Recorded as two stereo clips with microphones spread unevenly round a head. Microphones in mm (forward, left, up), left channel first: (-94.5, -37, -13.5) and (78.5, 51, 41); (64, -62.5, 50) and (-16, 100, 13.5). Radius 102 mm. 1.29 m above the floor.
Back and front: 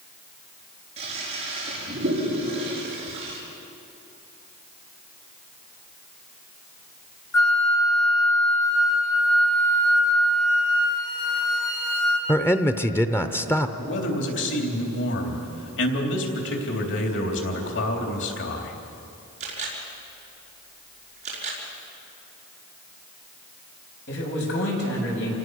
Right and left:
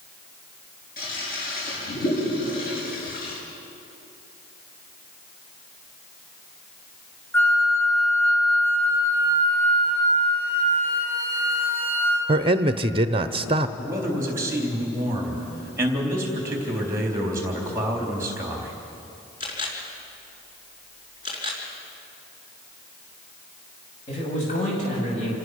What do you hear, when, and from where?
1.0 s a toilet flushing: 30° right, 6.5 m
7.3 s a flute: 140° right, 4 m
12.3 s a man speaking: 150° left, 0.7 m
13.8 s a man speaking: 170° right, 3.5 m
19.4 s a camera shutter: 25° right, 5.5 m
24.1 s a man speaking: 120° right, 7 m